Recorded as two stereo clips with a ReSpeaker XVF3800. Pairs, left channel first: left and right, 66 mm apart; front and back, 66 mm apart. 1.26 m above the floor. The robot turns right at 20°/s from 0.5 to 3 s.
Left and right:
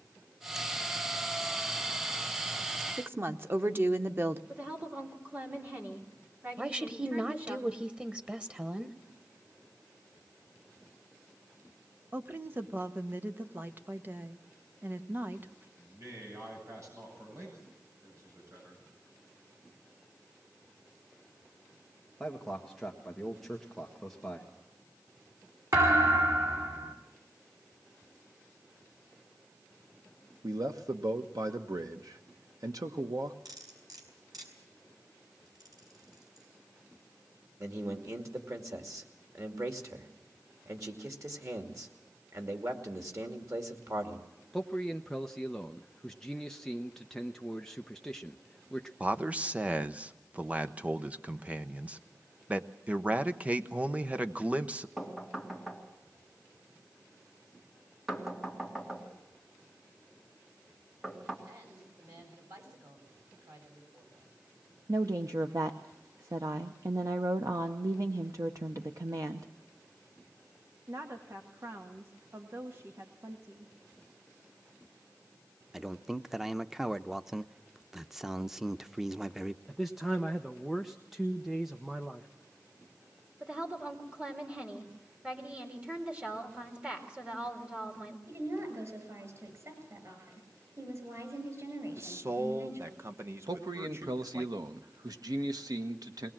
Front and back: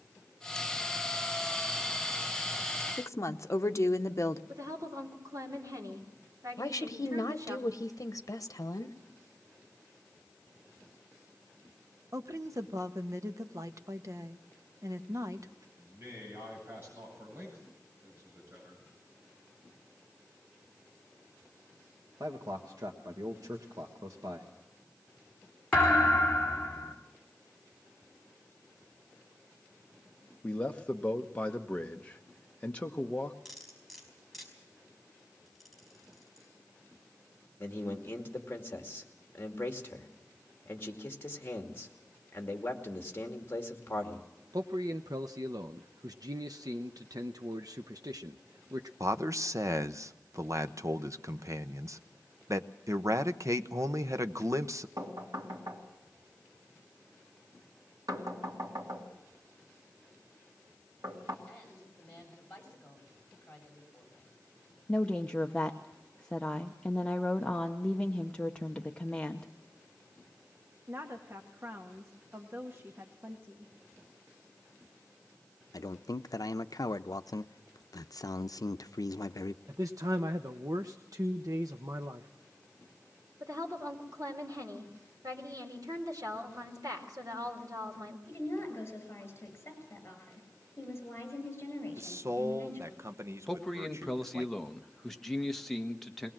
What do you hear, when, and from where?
3.0 s a woman speaking: 40° right, 1.0 m
4.5 s a woman speaking: 155° right, 3.5 m
6.6 s a woman speaking: 20° right, 1.1 m
12.1 s a woman speaking: 145° right, 1.1 m
15.8 s a man speaking: 130° right, 9 m
22.2 s a man speaking: 175° left, 1.6 m
25.7 s a thud: 75° right, 4.5 m
30.4 s a man speaking: 70° right, 1.1 m
33.5 s cutlery clinking: 90° right, 5 m
37.6 s a man speaking: 55° right, 2.5 m
44.5 s a man speaking: 170° left, 0.6 m
49.0 s a man speaking: 155° right, 0.9 m
55.0 s knocking: 170° right, 2.5 m
61.5 s a woman speaking: 75° right, 7.5 m
64.9 s a woman speaking: 75° right, 0.9 m
70.9 s a woman speaking: 130° right, 1.6 m
75.7 s a man speaking: 5° right, 0.6 m
79.7 s a man speaking: 175° right, 0.8 m
83.4 s a woman speaking: 160° right, 3.5 m
88.3 s a woman speaking: 50° right, 8 m
92.0 s a man speaking: 135° right, 0.8 m
93.5 s a man speaking: 85° right, 1.3 m